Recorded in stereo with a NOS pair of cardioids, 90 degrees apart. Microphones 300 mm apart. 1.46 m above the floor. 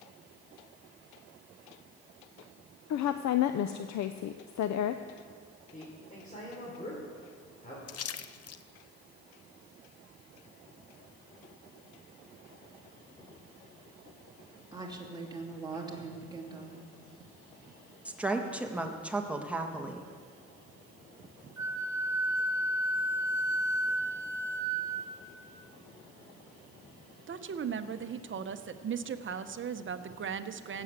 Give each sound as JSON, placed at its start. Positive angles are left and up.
{"t": 2.9, "sound": "a woman speaking", "azimuth_deg": 65, "distance_m": 0.7}
{"t": 5.7, "sound": "a man speaking", "azimuth_deg": 25, "distance_m": 4.5}
{"t": 7.9, "sound": "a splash", "azimuth_deg": 55, "distance_m": 0.7}
{"t": 14.7, "sound": "a woman speaking", "azimuth_deg": -15, "distance_m": 2.5}
{"t": 18.1, "sound": "a woman speaking", "azimuth_deg": -5, "distance_m": 1.9}
{"t": 21.6, "sound": "a flute", "azimuth_deg": -10, "distance_m": 1.1}
{"t": 27.3, "sound": "a woman speaking", "azimuth_deg": -40, "distance_m": 1.0}